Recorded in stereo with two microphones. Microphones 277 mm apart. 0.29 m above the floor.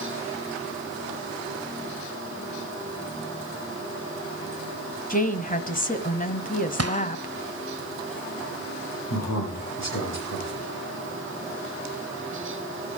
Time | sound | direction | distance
5.1 | a woman speaking | 30° left (ahead or behind) | 1.4 m
6.8 | a gunshot | 60° right (ahead or behind) | 0.8 m
9.1 | a man speaking | 70° left (ahead or behind) | 8 m